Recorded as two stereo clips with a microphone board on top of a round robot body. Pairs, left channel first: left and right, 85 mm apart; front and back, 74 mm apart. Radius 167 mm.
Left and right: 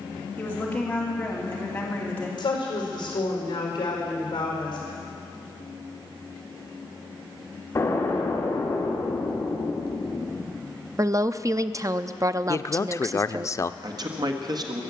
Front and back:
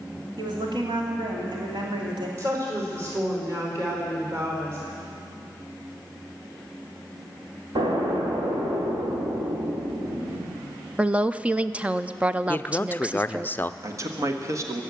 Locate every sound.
0.4 s a woman speaking: 165° left, 3 m
2.4 s a woman speaking: 125° left, 5 m
7.8 s an explosion: 155° left, 1.9 m
11.0 s a woman speaking: 115° right, 0.7 m
12.5 s a man speaking: 55° left, 0.6 m
13.8 s a man speaking: 130° right, 1.3 m